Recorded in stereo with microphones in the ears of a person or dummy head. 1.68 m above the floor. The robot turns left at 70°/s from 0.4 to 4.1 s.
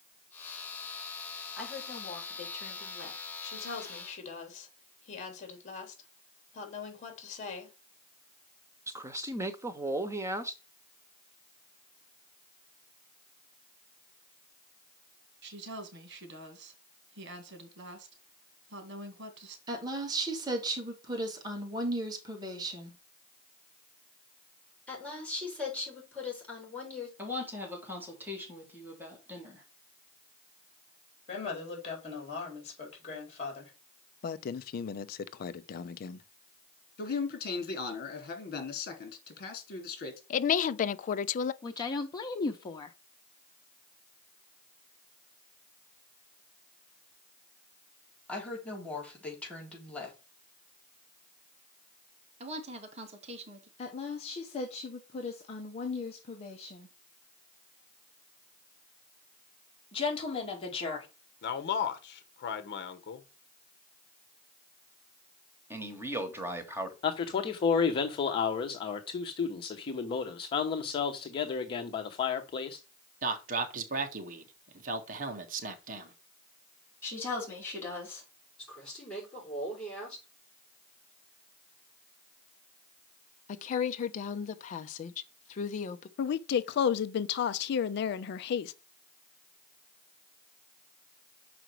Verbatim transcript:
I heard no more, for they turned and left. She tells me she does, he answered at last, not knowing what to say. Does Cresty make the hole? He asked. She tells me she does, he answered at last, not knowing what to say. At last she said she would put us on one year's probation. At last she said she would put us on one year's... I want to have a consultation with you about dinner. Grandmother looked up in alarm and spoke to Grandfather. But in a few minutes it quieted down again. To him pertains the honor of having been the second to pass through the straits. It may have been a quarter to eleven, which I don't blame you for. I heard no more, for they turned and left. I want to have a consultation with you. At last she said she would put us on one year's probation. Gentlemen of the jury. Now march, cried my uncle. Any real dry powder. After twenty-four eventful hours, our two students of human motives found themselves together again by the fireplace. Doc dropped his brachyweed and felt the helmet snap down. She tells me she does. Does Cresty make the hole? He asked. I carried her down the passage, through the open... Her weekday clothes had been tossed here and there in her haste.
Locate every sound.
1.6 s a woman speaking: 175° right, 4.5 m; by 3.2 s 70° left, 4.5 m
3.4 s a woman speaking: 95° left, 3 m; by 7.8 s 45° left, 3 m
8.9 s a man speaking: 15° right (ahead or behind), 0.8 m
15.4 s a woman speaking: 65° right (ahead or behind), 2 m
19.7 s a woman speaking: 20° right (ahead or behind), 2.5 m
24.9 s a woman speaking: 10° left (ahead or behind), 5.5 m
27.2 s a woman speaking: 10° right (ahead or behind), 4 m
31.3 s a woman speaking: 40° left (ahead or behind), 4.5 m
34.2 s a man speaking: 55° left (ahead or behind), 0.7 m
37.0 s a man speaking: 60° left (ahead or behind), 3 m
40.3 s a woman speaking: 45° left (ahead or behind), 0.6 m
41.6 s a woman speaking: 25° left (ahead or behind), 0.7 m
48.3 s a woman speaking: 10° left (ahead or behind), 3.5 m
52.4 s a woman speaking: 35° right (ahead or behind), 1.8 m
53.8 s a woman speaking: 40° left (ahead or behind), 1.4 m
59.9 s a woman speaking: 35° left (ahead or behind), 3 m
61.4 s a man speaking: 70° left (ahead or behind), 1.2 m
65.7 s a man speaking: 15° right (ahead or behind), 1.0 m
67.0 s a man speaking: 30° left (ahead or behind), 0.8 m
73.2 s a man speaking: 45° right (ahead or behind), 1.5 m
77.0 s a woman speaking: 15° left (ahead or behind), 4.5 m
78.6 s a man speaking: 10° left (ahead or behind), 5.5 m
83.5 s a woman speaking: 45° left (ahead or behind), 0.8 m
86.2 s a woman speaking: 65° left (ahead or behind), 0.6 m